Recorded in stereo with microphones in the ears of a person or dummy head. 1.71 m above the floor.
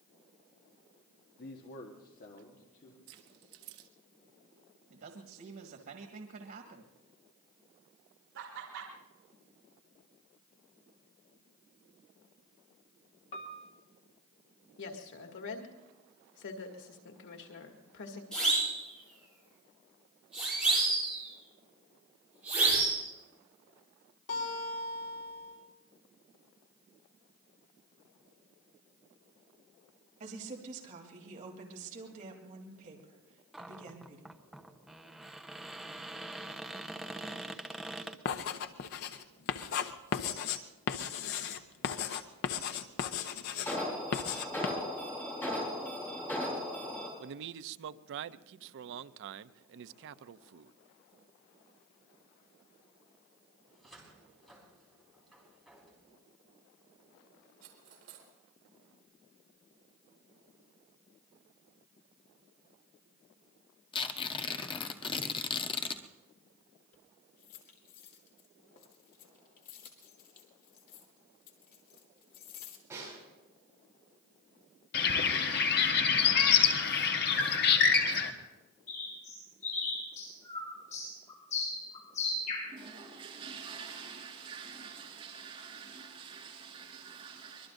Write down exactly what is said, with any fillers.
These words sound too... It doesn't seem as if anything could happen. Yes, Sir Ethelred said that Assistant Commissioner pressing... As he sipped his coffee, he opened a still damp morning paper and began reading. When the meat is smoke dried, it keeps for a long time and is capital food.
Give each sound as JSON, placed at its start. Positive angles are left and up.
{"t": 1.4, "sound": "a man speaking", "side_deg": 50, "distance_m": 1.1}
{"t": 3.1, "sound": "keys jangling", "side_deg": -55, "distance_m": 1.4}
{"t": 4.9, "sound": "a man speaking", "side_deg": -60, "distance_m": 1.6}
{"t": 8.3, "sound": "laughter", "side_deg": -70, "distance_m": 2.0}
{"t": 13.3, "sound": "a piano", "side_deg": 35, "distance_m": 1.2}
{"t": 14.8, "sound": "a woman speaking", "side_deg": 65, "distance_m": 2.0}
{"t": 18.3, "sound": "a siren", "side_deg": 5, "distance_m": 7.0}
{"t": 24.3, "sound": "a guitar", "side_deg": 85, "distance_m": 6.0}
{"t": 30.2, "sound": "a woman speaking", "side_deg": -45, "distance_m": 3.5}
{"t": 33.5, "sound": "a cupboard door", "side_deg": 0, "distance_m": 0.8}
{"t": 38.2, "sound": "writing", "side_deg": 50, "distance_m": 0.8}
{"t": 43.7, "sound": "an alarm", "side_deg": 10, "distance_m": 4.5}
{"t": 47.2, "sound": "a man speaking", "side_deg": -70, "distance_m": 0.6}
{"t": 53.7, "sound": "a cupboard door", "side_deg": 0, "distance_m": 4.5}
{"t": 57.6, "sound": "cutlery clinking", "side_deg": -60, "distance_m": 3.5}
{"t": 63.9, "sound": "tearing paper", "side_deg": 25, "distance_m": 0.9}
{"t": 66.9, "sound": "keys jangling", "side_deg": 45, "distance_m": 2.5}
{"t": 72.9, "sound": "a snare drum", "side_deg": -15, "distance_m": 9.0}
{"t": 74.9, "sound": "a bird", "side_deg": 55, "distance_m": 1.3}
{"t": 78.9, "sound": "a bird", "side_deg": 40, "distance_m": 7.5}
{"t": 82.7, "sound": "a toilet flushing", "side_deg": -30, "distance_m": 3.5}